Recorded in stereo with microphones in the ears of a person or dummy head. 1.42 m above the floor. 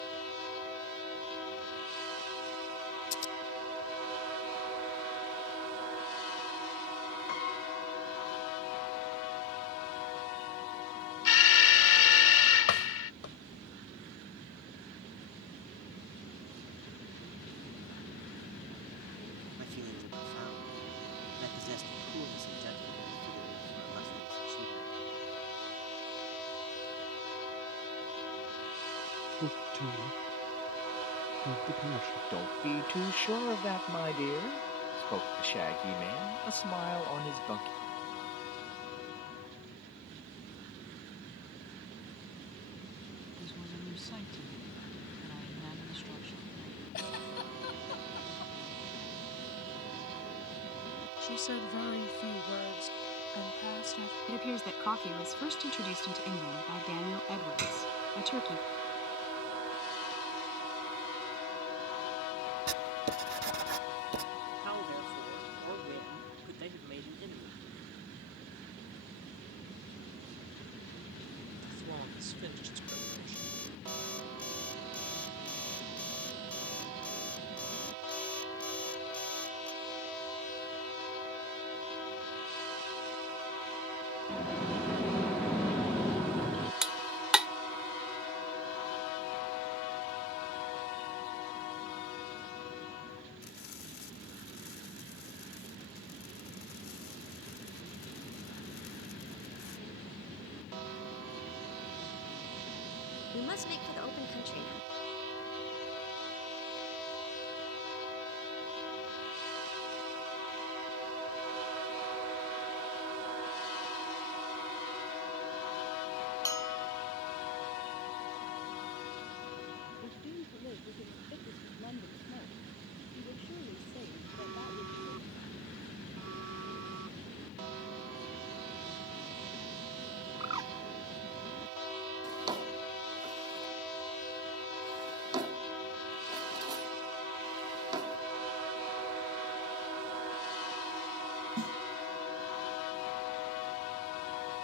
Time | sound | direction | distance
3.1 | scissors | 75° left (ahead or behind) | ?
7.3 | a piano | 45° left (ahead or behind) | ?
11.2 | an alarm | 65° left (ahead or behind) | ?
12.7 | a door slam | 70° left (ahead or behind) | ?
19.6 | a man speaking | 80° right | ?
29.4 | a man speaking | 40° right (ahead or behind) | ?
32.3 | a man speaking | 15° left (ahead or behind) | ?
43.4 | a woman speaking | centre (ahead or behind) | ?
46.9 | a giggle | 55° left (ahead or behind) | ?
51.2 | a woman speaking | 55° left (ahead or behind) | ?
54.3 | a woman speaking | 5° right (ahead or behind) | ?
57.6 | a gunshot | 55° right (ahead or behind) | ?
62.7 | writing | 55° right (ahead or behind) | ?
64.6 | a man speaking | 65° right (ahead or behind) | ?
71.6 | a man speaking | 60° right (ahead or behind) | ?
72.9 | an alarm clock | 15° left (ahead or behind) | ?
84.3 | a sliding door | 5° left (ahead or behind) | ?
86.8 | a crack | 5° right (ahead or behind) | ?
93.4 | frying | 50° left (ahead or behind) | ?
103.3 | a woman speaking | 70° left (ahead or behind) | ?
116.5 | a bell | 15° left (ahead or behind) | ?
120.0 | a woman speaking | 30° left (ahead or behind) | ?
124.2 | a phone buzzing | 80° right | ?
130.4 | a bird | 15° right (ahead or behind) | ?
132.2 | a drawer | 20° right (ahead or behind) | ?
141.6 | a snare drum | 45° right (ahead or behind) | ?